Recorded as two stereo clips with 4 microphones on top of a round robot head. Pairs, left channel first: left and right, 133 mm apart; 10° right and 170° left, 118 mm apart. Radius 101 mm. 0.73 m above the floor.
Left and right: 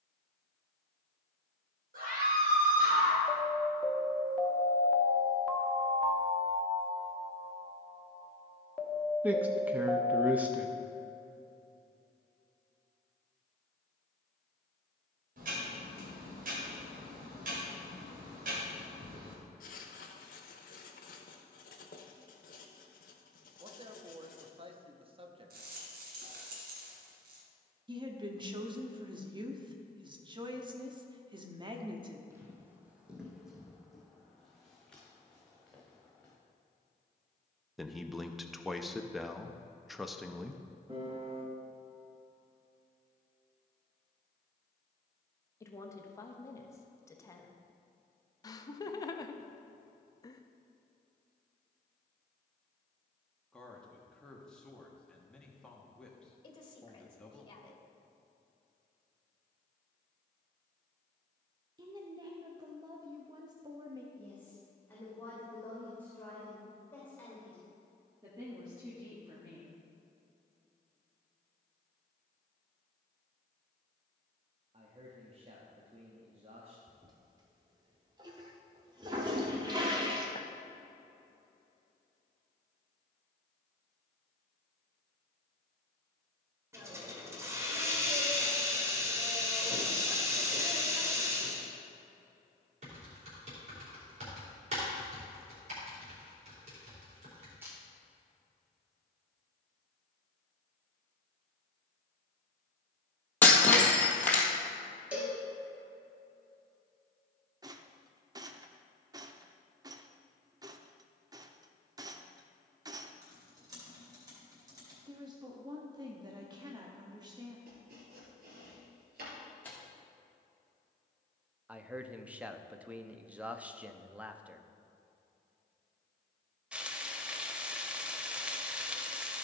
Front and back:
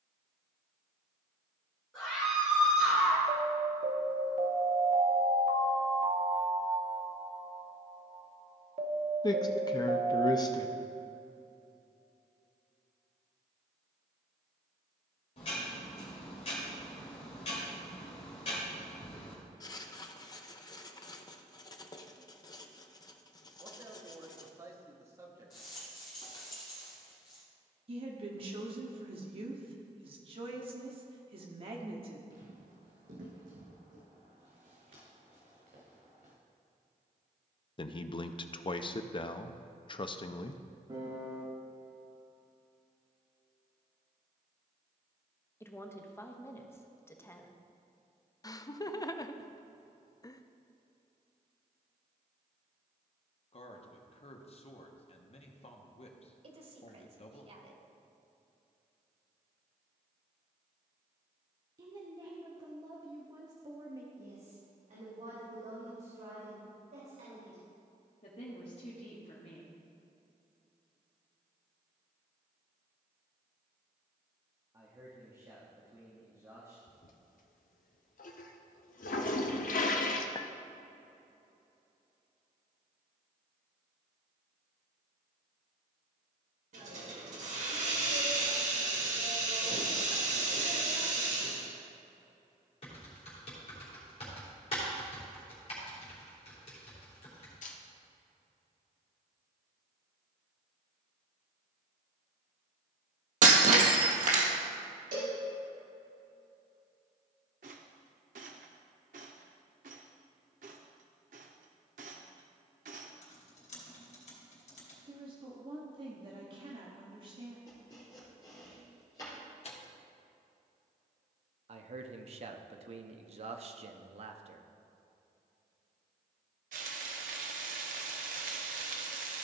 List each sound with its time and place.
1.9 s a scream: 95° right, 3.5 m; by 3.2 s 105° right, 3 m
3.3 s an alarm: 170° left, 1.3 m
9.2 s a man speaking: 20° right, 0.7 m
15.4 s ticking: 60° right, 1.9 m
19.6 s writing: 50° left, 0.7 m
23.6 s a man speaking: 125° right, 1.2 m
25.5 s a rattle: 80° right, 1.3 m
27.9 s a woman speaking: 145° right, 1.2 m
32.3 s footsteps: 160° right, 1.7 m; by 36.3 s 170° left, 4.5 m
37.8 s a man speaking: straight ahead, 0.6 m
40.9 s a piano: 135° right, 1.7 m
45.6 s a woman speaking: 40° left, 1.1 m
48.4 s laughter: 40° left, 0.6 m
53.5 s a man speaking: 5° left, 1.1 m
56.4 s a woman speaking: 145° left, 1.9 m
61.8 s a woman speaking: 140° right, 0.9 m
64.2 s a woman speaking: 165° left, 3.5 m
68.2 s a woman speaking: 30° right, 1.5 m
74.7 s a man speaking: 125° right, 1.2 m
76.9 s a toilet flushing: 25° right, 0.6 m
80.3 s a clink: 40° left, 0.6 m
86.7 s a hiss: 160° right, 2.0 m
92.8 s typing on a keyboard: 50° right, 3 m
97.6 s a camera shutter: 15° right, 1.1 m
103.4 s breaking glass: 165° left, 1.6 m
105.1 s a cowbell: 170° right, 2.5 m
107.6 s a rattle: 155° right, 0.6 m
113.2 s typing on a keyboard: 30° right, 2.5 m
115.1 s a woman speaking: 145° right, 1.2 m
117.7 s chopping: 80° right, 3 m
119.6 s tearing paper: 10° left, 1.3 m
121.7 s a man speaking: 170° right, 0.8 m
126.7 s frying: 170° right, 0.7 m